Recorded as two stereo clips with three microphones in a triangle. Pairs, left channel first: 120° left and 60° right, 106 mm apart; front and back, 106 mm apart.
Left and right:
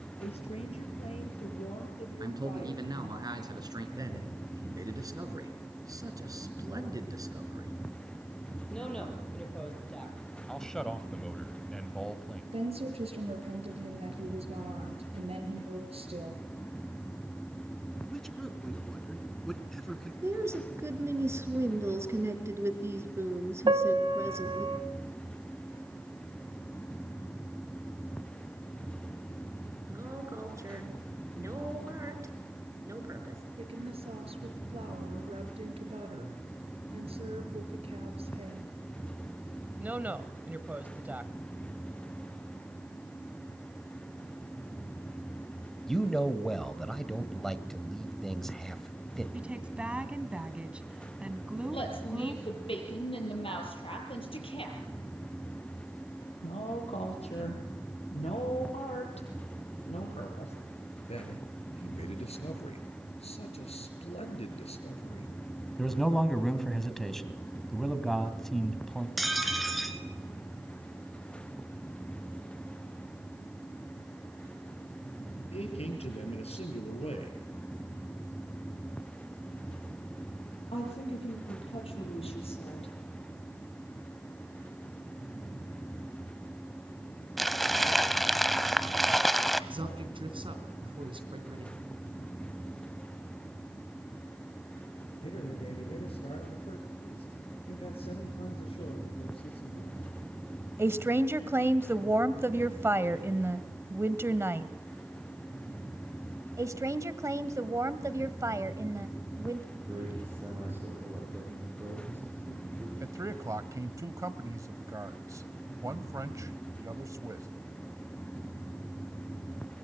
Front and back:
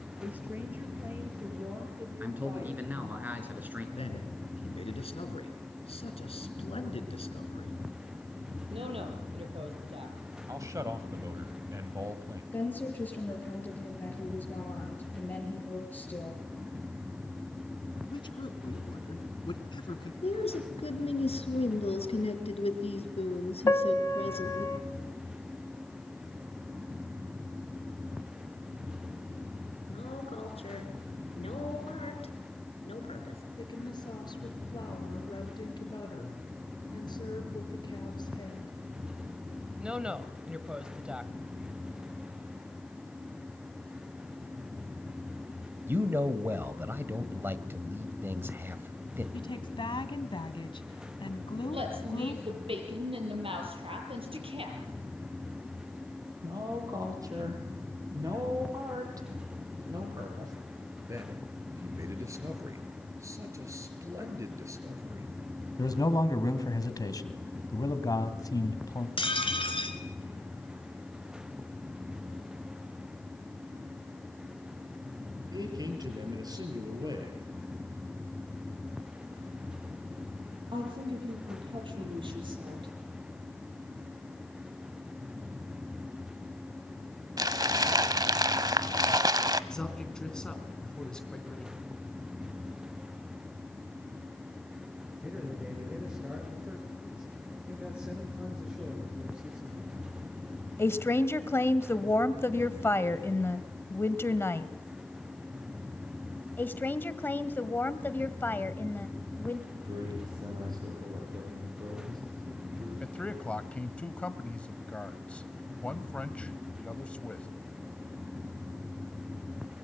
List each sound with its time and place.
0.2 s a woman speaking: 105° left, 6.5 m; by 3.2 s 120° left, 6.5 m
2.2 s a man speaking: 110° right, 3.5 m
4.0 s a man speaking: 10° right, 3.5 m
8.7 s a woman speaking: 160° right, 5.5 m
10.5 s a man speaking: 160° right, 1.1 m
12.5 s a woman speaking: 75° right, 4.5 m
18.1 s a man speaking: 35° left, 3.5 m
20.2 s a woman speaking: 5° left, 3.5 m
23.7 s a piano: 50° right, 1.3 m
29.9 s a woman speaking: straight ahead, 4.5 m
33.6 s a woman speaking: 45° right, 4.5 m
39.8 s a woman speaking: 110° right, 1.3 m
45.9 s a man speaking: 160° right, 1.3 m
49.3 s a woman speaking: 15° left, 1.6 m
51.7 s a woman speaking: 150° left, 7 m
56.4 s a woman speaking: 125° left, 8 m
61.1 s a man speaking: 120° left, 4 m
65.8 s a man speaking: 35° left, 2 m
69.2 s dishes clattering: 30° left, 2.0 m
75.5 s a man speaking: 130° left, 6.5 m
80.7 s a woman speaking: 145° left, 9.5 m
87.4 s crumpling: 150° right, 0.8 m
89.7 s a man speaking: 80° right, 3 m
95.2 s a man speaking: 100° left, 4 m
100.8 s a woman speaking: 30° right, 1.2 m
106.6 s a woman speaking: 50° right, 1.3 m
109.7 s a man speaking: 130° right, 8 m
113.0 s a man speaking: 65° right, 1.0 m